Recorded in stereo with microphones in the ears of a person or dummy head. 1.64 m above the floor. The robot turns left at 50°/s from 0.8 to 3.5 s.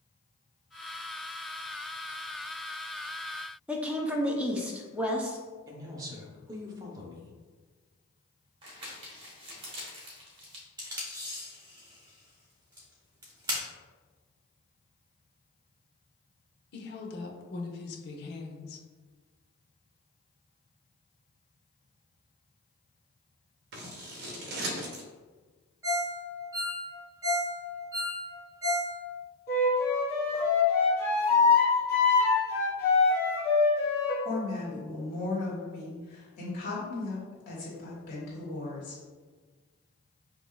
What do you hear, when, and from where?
3.7 s a woman speaking: 10° right (ahead or behind), 0.7 m
5.7 s a man speaking: 25° right (ahead or behind), 1.1 m
8.6 s crumpling: 30° right (ahead or behind), 1.1 m
10.8 s tape being pulled: 20° right (ahead or behind), 1.1 m
16.7 s a woman speaking: 55° left (ahead or behind), 1.0 m
23.7 s scissors: 55° right (ahead or behind), 0.8 m
25.8 s a ringtone: 15° right (ahead or behind), 1.8 m
29.5 s a flute: 20° left (ahead or behind), 1.2 m
34.2 s a woman speaking: 50° left (ahead or behind), 2.0 m